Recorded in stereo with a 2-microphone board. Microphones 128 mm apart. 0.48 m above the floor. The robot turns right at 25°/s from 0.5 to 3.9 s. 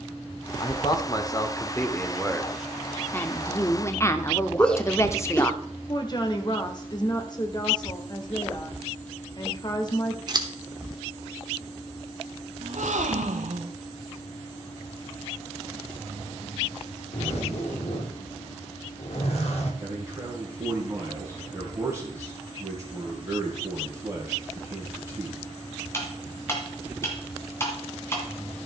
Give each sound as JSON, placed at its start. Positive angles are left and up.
{"t": 0.6, "sound": "a man speaking", "azimuth_deg": 120, "distance_m": 1.1}
{"t": 3.1, "sound": "a woman speaking", "side_deg": 20, "distance_m": 0.8}
{"t": 4.6, "sound": "a shout", "side_deg": 10, "distance_m": 0.9}
{"t": 5.9, "sound": "a woman speaking", "side_deg": 35, "distance_m": 1.4}
{"t": 10.3, "sound": "scissors", "side_deg": -35, "distance_m": 1.0}
{"t": 12.6, "sound": "a gasp", "side_deg": -85, "distance_m": 0.9}
{"t": 17.1, "sound": "a zipper", "side_deg": 60, "distance_m": 2.5}
{"t": 19.8, "sound": "a man speaking", "side_deg": -25, "distance_m": 3.5}
{"t": 25.9, "sound": "cutlery clinking", "side_deg": 20, "distance_m": 2.5}